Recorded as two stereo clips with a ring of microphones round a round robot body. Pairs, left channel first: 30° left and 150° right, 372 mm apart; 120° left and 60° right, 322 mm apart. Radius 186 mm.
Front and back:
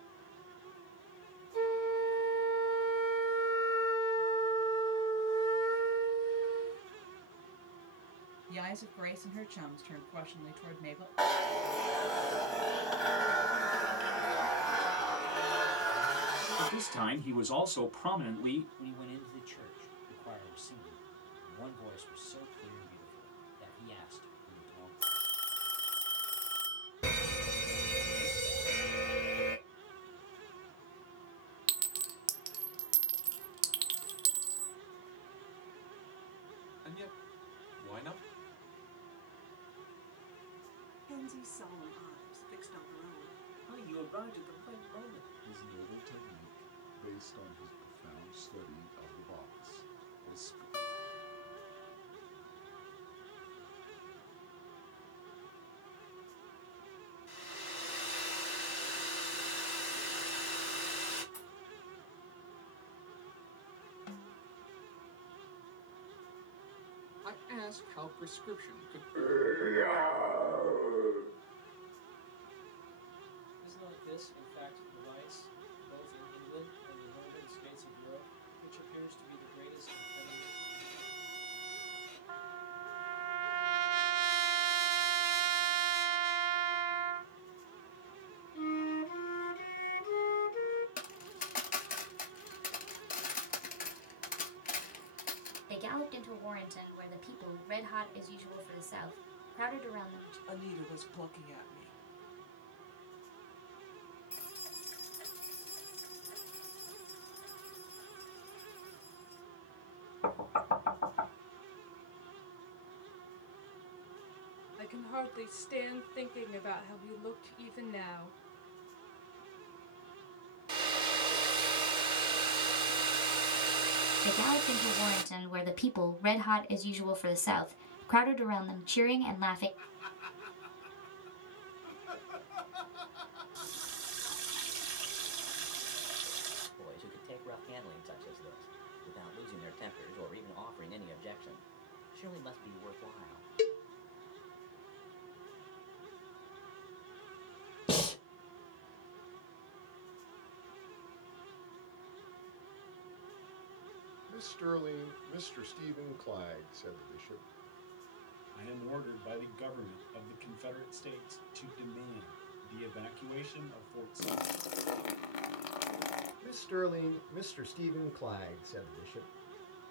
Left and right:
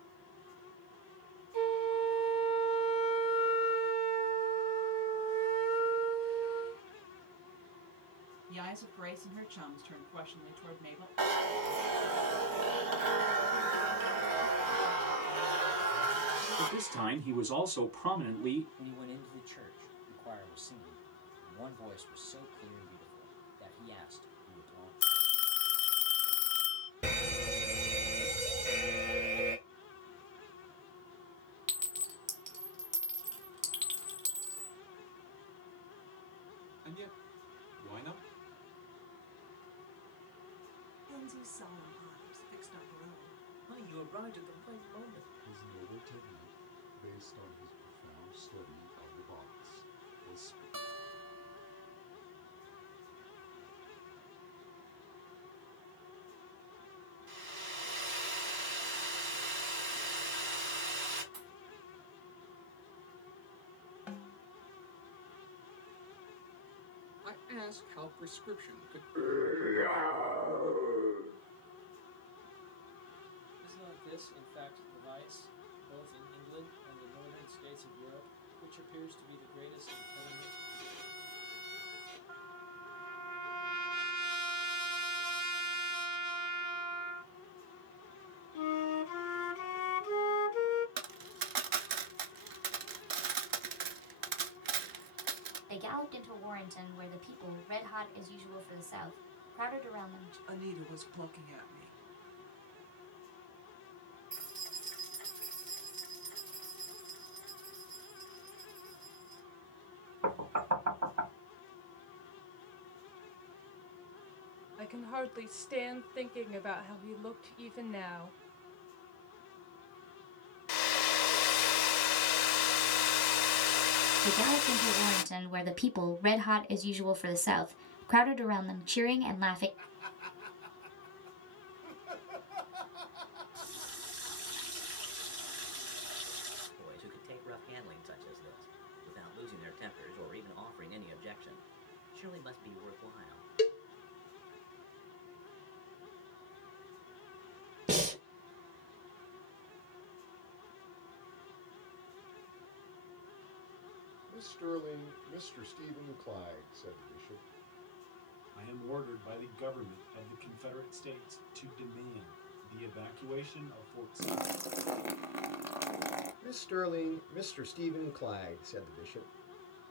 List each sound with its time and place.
1.5 s a flute: 45° right, 1.7 m
8.5 s a woman speaking: 110° right, 2.5 m
11.2 s a zipper: 60° right, 1.3 m
16.6 s a man speaking: 60° right, 2.5 m
18.8 s a man speaking: 10° left, 2.5 m
25.0 s a phone ringing: 115° left, 0.6 m
27.0 s a fire alarm: 40° right, 2 m
31.7 s a clink: 120° right, 0.7 m
36.8 s a man speaking: 60° right, 2.5 m
41.1 s a woman speaking: 60° right, 3 m
43.7 s a man speaking: 55° right, 3 m
45.5 s a man speaking: 110° right, 1.4 m
50.7 s a guitar: 10° right, 2.0 m
57.3 s a hair dryer: 40° right, 3 m
61.3 s a pop: 55° right, 1.8 m
64.1 s a snare drum: 25° left, 0.9 m
67.2 s a man speaking: 95° right, 0.9 m
69.2 s a scream: 105° right, 1.4 m
73.6 s a man speaking: 10° left, 2.5 m
79.9 s a violin: 60° right, 2.5 m
82.3 s a trumpet: 115° right, 0.8 m
88.5 s a flute: 90° left, 0.7 m
91.0 s a dropped coin: 40° right, 0.7 m
95.7 s a woman speaking: 85° right, 2.5 m
100.5 s a woman speaking: 40° right, 1.9 m
104.3 s keys jangling: 45° right, 1.9 m
110.2 s knocking: 35° right, 1.8 m
114.8 s a woman speaking: 25° left, 1.1 m
120.7 s a hair dryer: 135° left, 0.5 m
124.2 s a woman speaking: 5° left, 2 m
129.8 s laughter: 5° right, 1.7 m
133.6 s a running tap: 110° right, 1.3 m
136.8 s a man speaking: 40° right, 1.0 m
143.6 s a cowbell: 85° left, 0.9 m
147.9 s breathing: 30° right, 0.9 m
154.3 s a man speaking: 130° right, 1.0 m
158.6 s a man speaking: 90° right, 2.5 m
164.2 s a splash: 25° left, 0.6 m
166.4 s a man speaking: 110° left, 1.1 m